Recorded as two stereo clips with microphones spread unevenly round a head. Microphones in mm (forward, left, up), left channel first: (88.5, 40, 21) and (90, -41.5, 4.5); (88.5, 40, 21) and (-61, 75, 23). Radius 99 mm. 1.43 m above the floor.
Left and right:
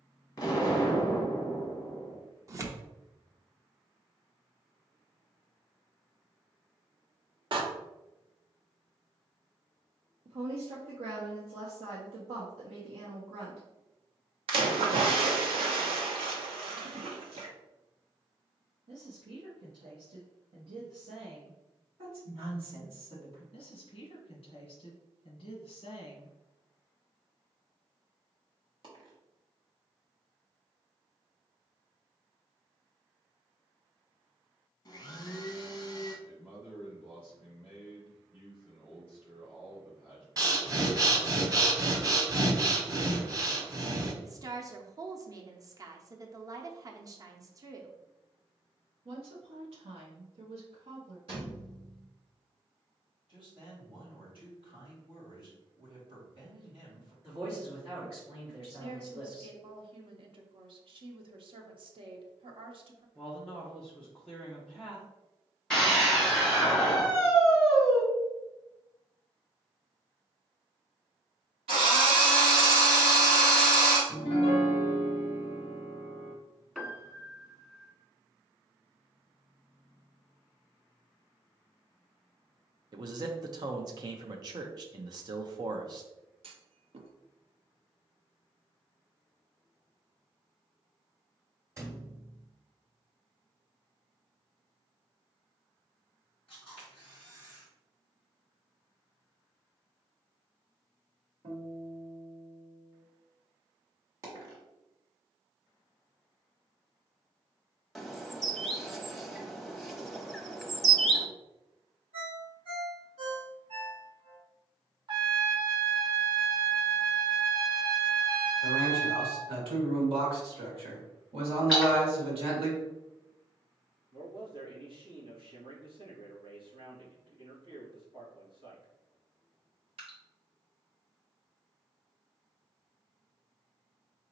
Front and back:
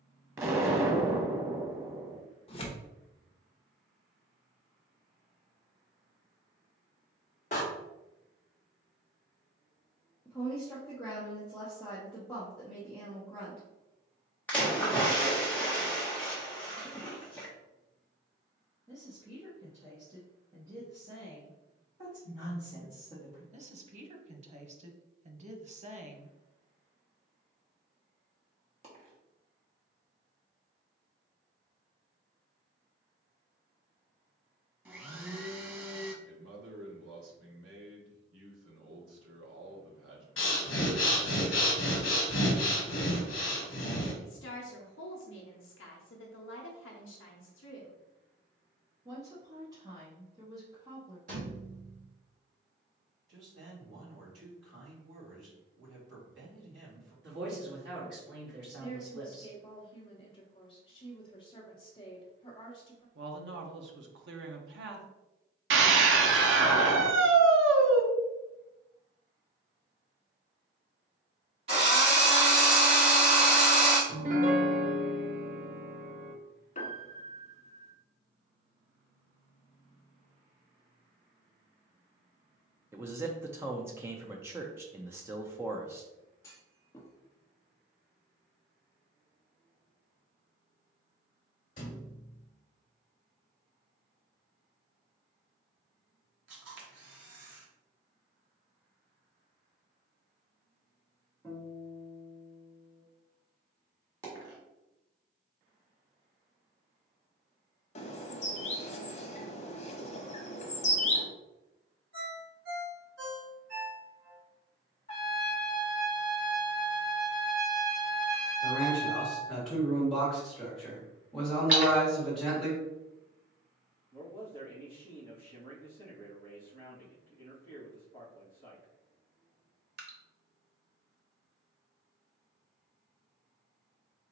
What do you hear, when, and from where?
0.4 s an explosion: 100° left, 0.8 m
2.5 s tearing paper: 40° right, 0.7 m
7.5 s a door slam: 70° right, 0.9 m
10.2 s a woman speaking: 100° right, 0.8 m
14.5 s a splash: 95° right, 0.8 m
18.9 s a woman speaking: 115° right, 0.9 m
22.0 s a woman speaking: 120° right, 1.9 m
23.5 s a woman speaking: 120° left, 0.9 m
28.8 s a dropped coin: 140° right, 1.1 m
34.9 s a blender: 90° left, 0.8 m
36.2 s a man speaking: 175° right, 1.3 m
40.4 s breathing: 40° right, 1.1 m
44.2 s a woman speaking: 35° right, 0.7 m
49.0 s a woman speaking: 120° right, 0.7 m
51.3 s a thud: 140° right, 1.8 m
53.3 s a man speaking: 155° right, 2 m
57.2 s a man speaking: 165° right, 2.0 m
58.8 s a woman speaking: 80° right, 1.0 m
63.1 s a man speaking: straight behind, 0.9 m
65.7 s a scream: 175° left, 0.8 m
71.7 s a drill: 130° right, 1.2 m
74.1 s a piano: 125° left, 0.7 m
76.8 s a piano: 10° left, 1.1 m
82.9 s a man speaking: 115° right, 0.5 m
86.4 s a clunk: 90° right, 0.5 m
91.8 s a thud: 35° right, 1.3 m
96.5 s a camera shutter: 175° left, 1.4 m
101.4 s a guitar: 115° right, 1.9 m
104.2 s a dropped coin: 145° right, 1.4 m
108.0 s a bird: 15° left, 0.8 m
112.1 s a ringtone: 145° right, 2 m
115.1 s a trumpet: 75° right, 0.9 m
118.6 s a man speaking: 100° right, 1.7 m
121.7 s a splash: 160° left, 1.5 m
124.1 s a man speaking: 135° right, 2 m
130.0 s dripping: 145° right, 0.6 m